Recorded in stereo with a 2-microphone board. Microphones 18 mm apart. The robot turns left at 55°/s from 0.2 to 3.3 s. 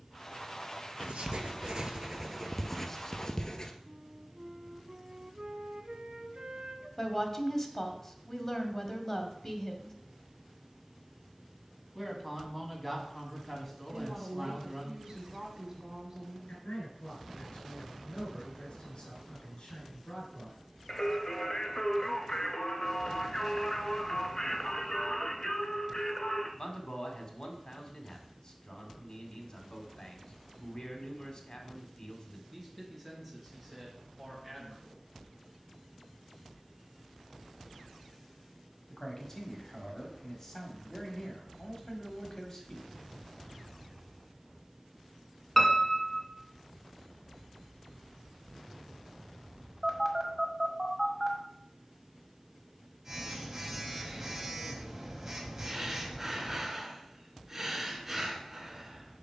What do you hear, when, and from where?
1.0 s writing: 100° right, 0.8 m; by 3.7 s 135° left, 0.8 m
3.9 s a flute: 60° right (ahead or behind), 0.8 m
7.0 s a woman speaking: 20° left (ahead or behind), 1.0 m
11.9 s a man speaking: 15° left (ahead or behind), 1.8 m
13.9 s a woman speaking: 35° right (ahead or behind), 1.6 m
16.5 s a man speaking: 65° left (ahead or behind), 3.5 m
20.9 s singing: 45° left (ahead or behind), 0.9 m
26.6 s a man speaking: 45° left (ahead or behind), 1.4 m
32.5 s a man speaking: 15° left (ahead or behind), 3.5 m
38.9 s a man speaking: 30° left (ahead or behind), 1.5 m
45.6 s a piano: 15° left (ahead or behind), 1.4 m
49.8 s a phone buzzing: 15° right (ahead or behind), 1.5 m
55.6 s breathing: 10° right (ahead or behind), 1.6 m